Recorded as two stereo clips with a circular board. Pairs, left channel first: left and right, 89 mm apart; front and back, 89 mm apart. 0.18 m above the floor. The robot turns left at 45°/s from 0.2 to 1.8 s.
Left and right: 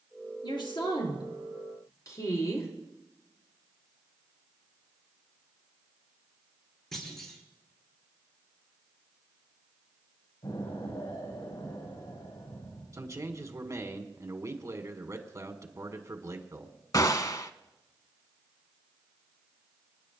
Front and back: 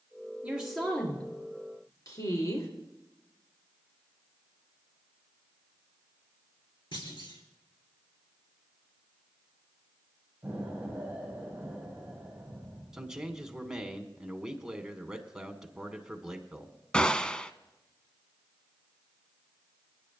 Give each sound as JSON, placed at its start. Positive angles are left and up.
{"t": 0.4, "sound": "a woman speaking", "azimuth_deg": 105, "distance_m": 3.5}
{"t": 6.9, "sound": "a clunk", "azimuth_deg": 5, "distance_m": 3.5}
{"t": 10.4, "sound": "an explosion", "azimuth_deg": 110, "distance_m": 7.0}
{"t": 12.9, "sound": "a man speaking", "azimuth_deg": -105, "distance_m": 1.4}
{"t": 16.9, "sound": "a gunshot", "azimuth_deg": 75, "distance_m": 0.6}